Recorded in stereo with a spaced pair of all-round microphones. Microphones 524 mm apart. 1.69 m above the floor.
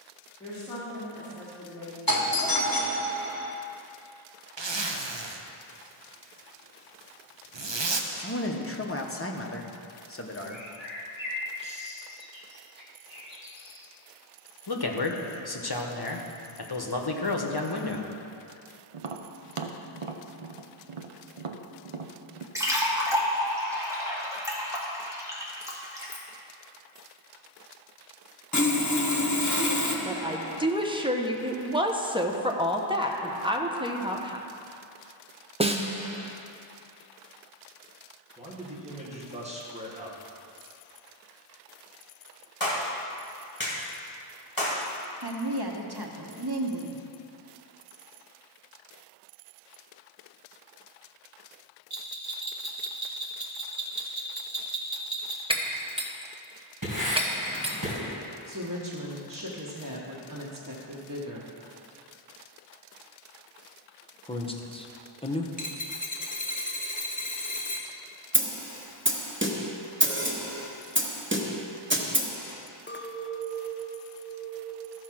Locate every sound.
0.4 s a woman speaking: 10° left (ahead or behind), 3 m
2.1 s a doorbell: 40° left (ahead or behind), 1.4 m
4.6 s a zipper: 55° right (ahead or behind), 0.8 m
8.1 s a man speaking: 25° left (ahead or behind), 0.9 m
10.5 s a bird: 20° right (ahead or behind), 1.3 m
14.7 s a man speaking: 45° left (ahead or behind), 1.0 m
18.9 s tapping: 75° right (ahead or behind), 0.7 m
22.6 s a splash: 5° right (ahead or behind), 1.6 m
28.5 s sawing: 35° left (ahead or behind), 0.8 m
30.1 s a woman speaking: 10° right (ahead or behind), 0.8 m
35.6 s a snare drum: 10° right (ahead or behind), 0.7 m
38.4 s a man speaking: 10° right (ahead or behind), 1.9 m
42.6 s a clap: 40° left (ahead or behind), 1.8 m
45.2 s a woman speaking: 45° right (ahead or behind), 1.1 m
51.9 s a bell: 45° right (ahead or behind), 1.1 m
55.5 s breaking glass: 10° right (ahead or behind), 1.0 m
56.8 s writing: 35° right (ahead or behind), 4 m
58.5 s a woman speaking: 40° right (ahead or behind), 1.2 m
64.3 s a man speaking: 10° left (ahead or behind), 0.8 m
65.6 s a dropped coin: 15° left (ahead or behind), 1.0 m
68.3 s a snare drum: 20° right (ahead or behind), 1.0 m
72.9 s a clink: 20° left (ahead or behind), 0.6 m